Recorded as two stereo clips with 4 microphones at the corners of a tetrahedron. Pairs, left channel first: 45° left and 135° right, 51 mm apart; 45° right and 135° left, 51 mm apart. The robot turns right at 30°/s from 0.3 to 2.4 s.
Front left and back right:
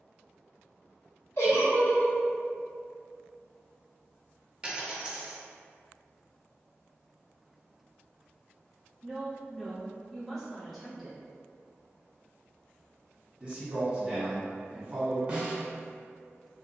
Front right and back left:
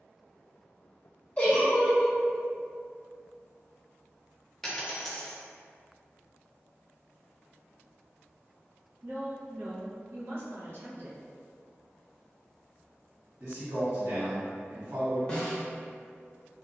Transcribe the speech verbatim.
The sea gulped down and followed me.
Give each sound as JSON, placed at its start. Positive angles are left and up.
{"t": 1.4, "sound": "a giggle", "azimuth_deg": 20, "distance_m": 0.9}
{"t": 4.6, "sound": "a dropped coin", "azimuth_deg": -115, "distance_m": 0.7}
{"t": 9.0, "sound": "a woman speaking", "azimuth_deg": 130, "distance_m": 0.6}
{"t": 13.4, "sound": "a man speaking", "azimuth_deg": 165, "distance_m": 1.6}
{"t": 15.3, "sound": "a snare drum", "azimuth_deg": -90, "distance_m": 0.8}